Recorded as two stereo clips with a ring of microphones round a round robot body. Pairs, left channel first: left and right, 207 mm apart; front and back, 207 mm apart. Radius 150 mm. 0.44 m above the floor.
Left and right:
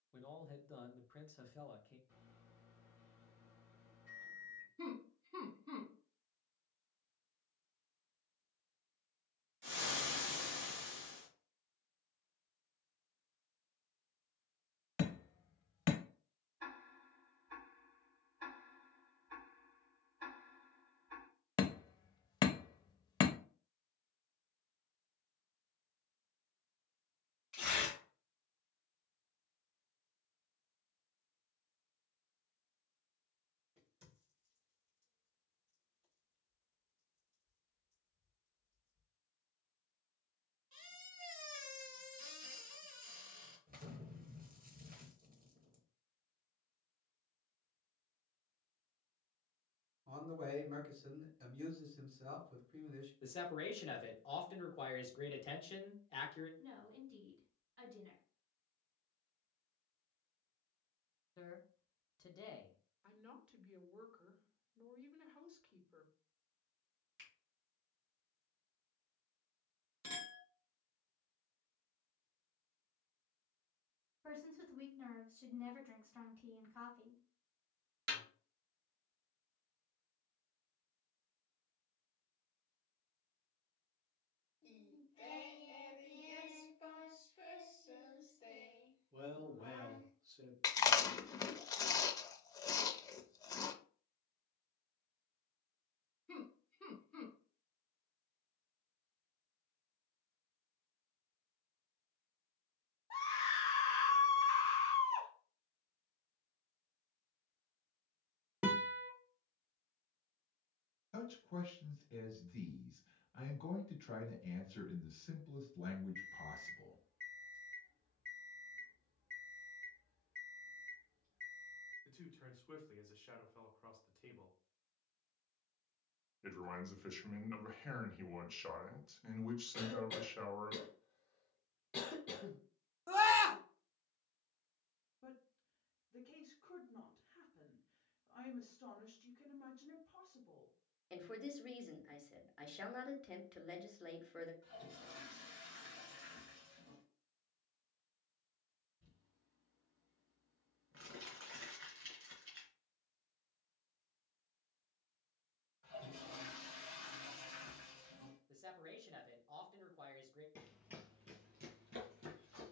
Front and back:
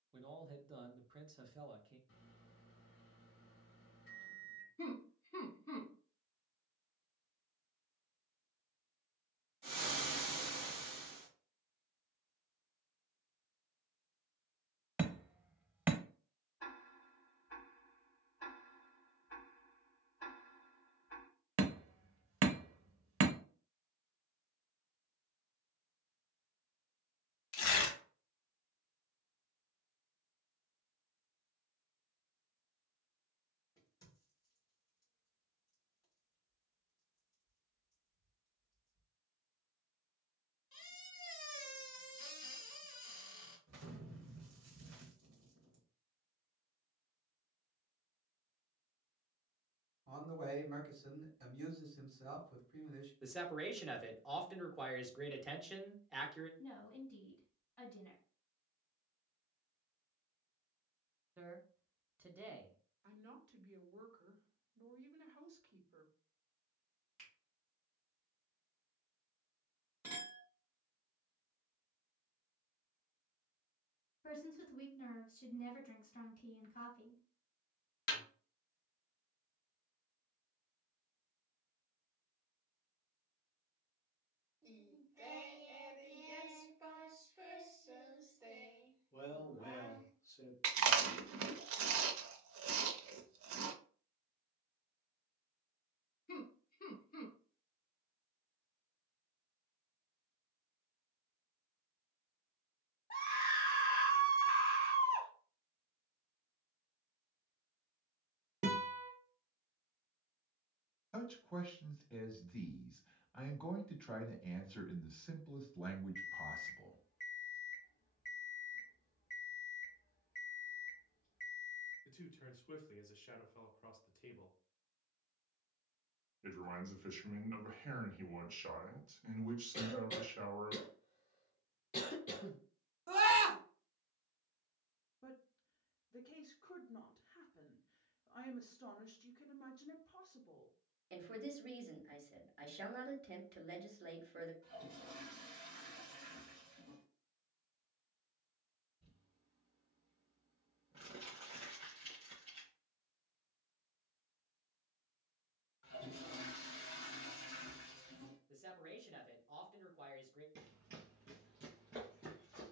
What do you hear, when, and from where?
0.1 s a man speaking: 160° left, 0.8 m
2.1 s a microwave: 10° right, 0.9 m
4.8 s laughter: 55° right, 0.8 m
9.6 s frying: 115° right, 1.2 m
15.0 s hammering: 100° left, 0.8 m
16.6 s ticking: 80° right, 1.9 m
21.6 s hammering: 160° left, 0.6 m
27.5 s tearing paper: straight ahead, 0.5 m
33.8 s a crack: 60° right, 1.6 m
40.7 s a squeak: 60° right, 1.0 m
43.7 s an explosion: 140° right, 0.8 m
50.1 s a man speaking: 125° right, 2 m
53.2 s a man speaking: 95° left, 1.0 m
56.6 s a woman speaking: 85° right, 1.8 m
61.4 s a man speaking: 115° left, 0.8 m
63.0 s a woman speaking: 175° right, 1.2 m
67.2 s a finger snap: 90° right, 1.4 m
70.0 s a clink: 100° right, 1.2 m
74.2 s a woman speaking: 10° right, 1.2 m
78.1 s a snare drum: 45° right, 0.5 m
84.6 s singing: 120° left, 1.1 m
89.1 s a man speaking: 55° right, 1.2 m
90.6 s chewing: 165° left, 0.6 m
96.3 s laughter: 5° left, 0.9 m
103.1 s a scream: 35° left, 1.0 m
108.6 s a guitar: 170° right, 0.7 m
111.1 s a man speaking: 85° left, 1.1 m
116.2 s an alarm clock: 45° right, 0.5 m
122.0 s a man speaking: 10° left, 0.9 m
126.4 s a man speaking: 175° right, 1.0 m
129.7 s a cough: 10° left, 1.3 m
133.1 s a scream: 165° right, 1.0 m
135.2 s a woman speaking: 55° left, 0.8 m
141.1 s a woman speaking: 175° right, 1.1 m
144.6 s a toilet flushing: 120° right, 1.6 m
149.0 s crumpling: 110° right, 0.9 m
155.8 s a toilet flushing: 35° right, 0.9 m
158.5 s a man speaking: 150° right, 1.0 m
160.6 s running footsteps: 165° left, 0.6 m; by 162.7 s 85° right, 1.1 m